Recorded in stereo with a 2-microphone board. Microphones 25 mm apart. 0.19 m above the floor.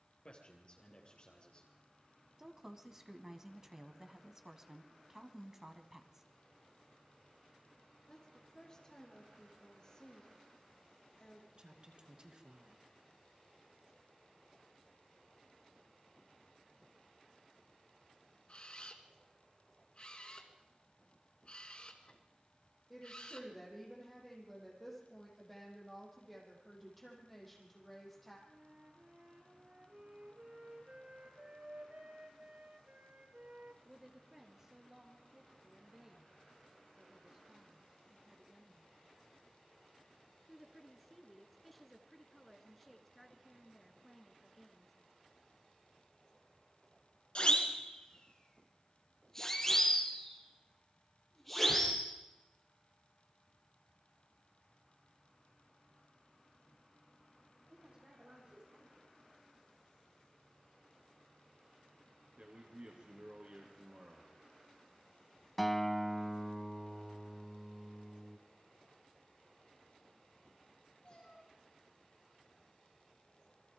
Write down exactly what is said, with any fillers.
Questions and exercises. Still closely scrutinizing the trail of the headless horseman, Calhoun trotted past. That's the first time I've controlled Cindy. And Chapter twenty-five. It is true that even had England at this point abandoned altogether her determination to raise tax. Were they the friends so long hoped for in vain? Or were the spies prepared against them? Through the pretty seaweeds, fishes of pretty colors and shapes darted here and there, playing at their games. There will be a funeral here tomorrow.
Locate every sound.
0.2 s a man speaking: 40° left (ahead or behind), 5.5 m
2.4 s a woman speaking: 15° right (ahead or behind), 1.7 m
8.1 s a woman speaking: 25° left (ahead or behind), 4 m
11.6 s a woman speaking: 35° right (ahead or behind), 2.5 m
18.5 s a camera shutter: 50° left (ahead or behind), 2.5 m
22.9 s a woman speaking: 5° left (ahead or behind), 7 m
28.5 s a flute: 70° right (ahead or behind), 3.5 m
33.9 s a woman speaking: 20° right (ahead or behind), 3.5 m
40.5 s a woman speaking: 5° left (ahead or behind), 1.9 m
47.4 s a siren: 45° left (ahead or behind), 3 m; by 52.0 s 5° left (ahead or behind), 7 m
57.7 s a woman speaking: 45° right (ahead or behind), 9 m
62.4 s a man speaking: 60° right (ahead or behind), 3 m
65.6 s a guitar: 5° left (ahead or behind), 1.0 m
71.0 s a cat meowing: 35° left (ahead or behind), 8 m